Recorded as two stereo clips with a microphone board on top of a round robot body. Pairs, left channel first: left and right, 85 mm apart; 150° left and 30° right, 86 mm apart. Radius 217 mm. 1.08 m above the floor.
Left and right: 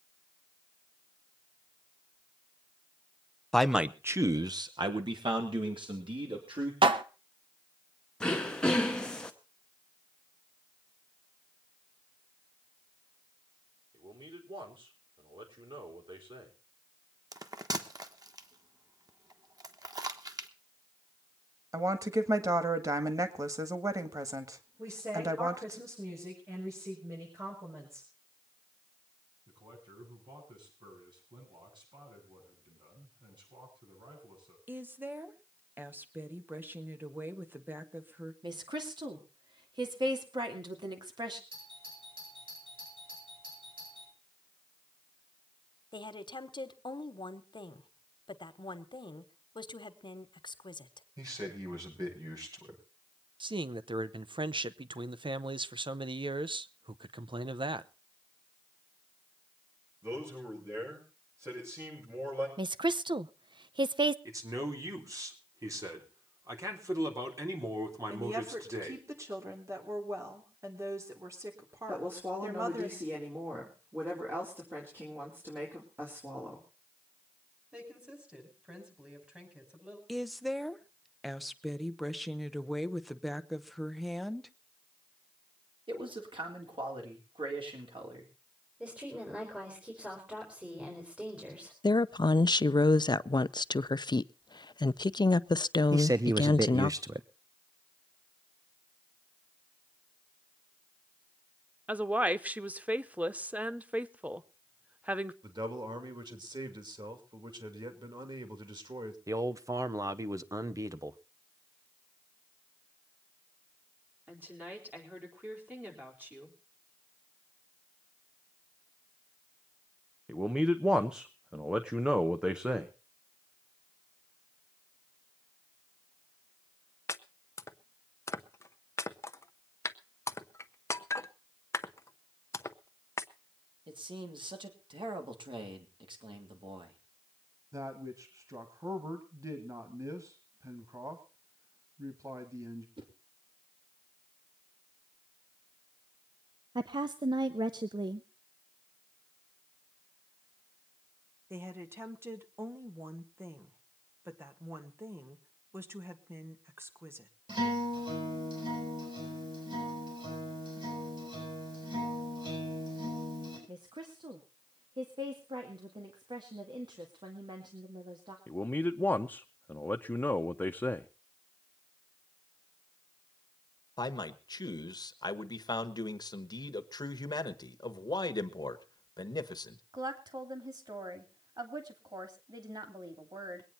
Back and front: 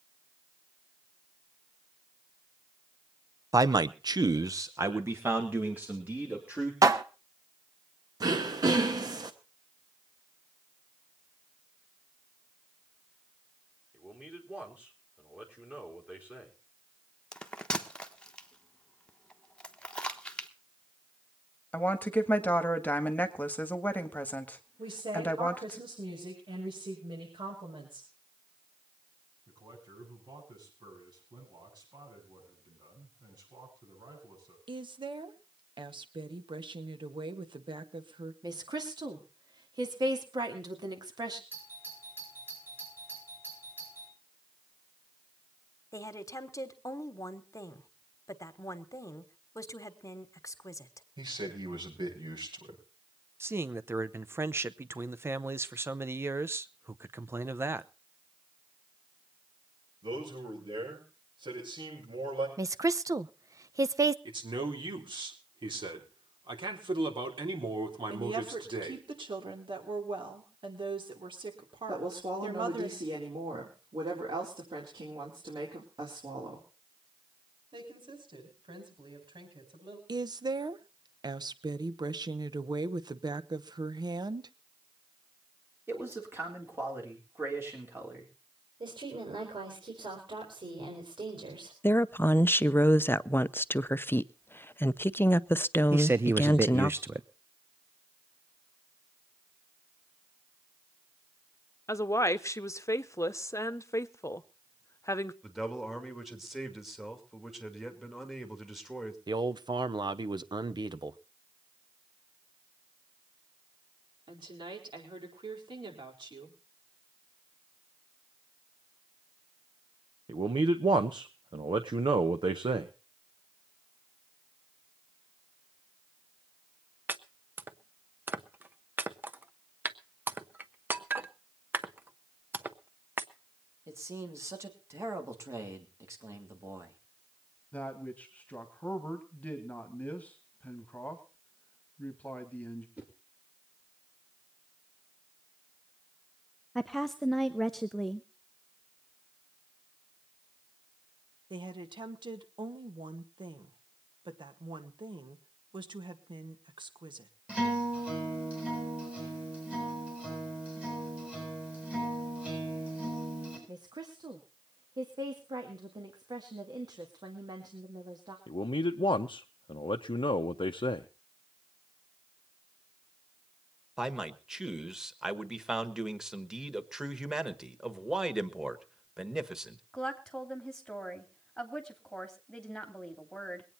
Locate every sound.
3.5 s a man speaking: 5° left, 1.1 m; by 6.7 s 100° right, 3.5 m
6.8 s dishes clattering: 75° right, 0.8 m
8.2 s throat clearing: 10° left, 0.8 m
13.9 s a man speaking: 105° right, 4.5 m
17.3 s a bell: 130° right, 1.4 m
21.7 s a woman speaking: 140° right, 1.7 m
24.8 s a woman speaking: 40° right, 6.5 m
29.5 s a man speaking: 65° right, 8 m
34.7 s a woman speaking: 25° right, 1.7 m
38.4 s a woman speaking: 60° right, 3 m
41.5 s a doorbell: 95° right, 9.5 m
45.9 s a woman speaking: 105° left, 1.5 m
51.2 s a man speaking: 45° right, 7.5 m
53.4 s a man speaking: 90° right, 0.8 m
60.0 s a man speaking: 35° right, 7 m
62.6 s a woman speaking: 75° right, 0.9 m
64.2 s a man speaking: 40° right, 4 m
68.1 s a woman speaking: 35° right, 3.5 m
71.9 s a woman speaking: 30° right, 4 m
77.7 s a woman speaking: 15° right, 6.5 m
80.1 s a woman speaking: straight ahead, 1.0 m
85.9 s a man speaking: 90° right, 4 m
88.8 s a woman speaking: 15° right, 4 m
91.8 s a woman speaking: 90° left, 0.7 m
95.9 s a man speaking: 75° right, 0.8 m
101.9 s a woman speaking: 160° right, 1.0 m
105.4 s a man speaking: 120° right, 3 m
109.3 s a man speaking: 45° right, 1.2 m
114.3 s a woman speaking: 20° right, 4.5 m
120.3 s a man speaking: 10° right, 0.8 m
127.1 s chopping: 35° left, 0.9 m
133.9 s a man speaking: 85° right, 3.5 m
137.7 s a man speaking: 135° right, 2 m
143.0 s a whoosh: 100° right, 3 m
146.8 s a woman speaking: 120° right, 0.6 m
151.5 s a woman speaking: 30° right, 2 m
157.5 s a guitar: 105° right, 8 m
163.7 s a woman speaking: 65° right, 2 m
168.5 s a man speaking: 155° left, 0.6 m
174.0 s a man speaking: 55° left, 1.3 m
179.9 s a woman speaking: 125° right, 2.5 m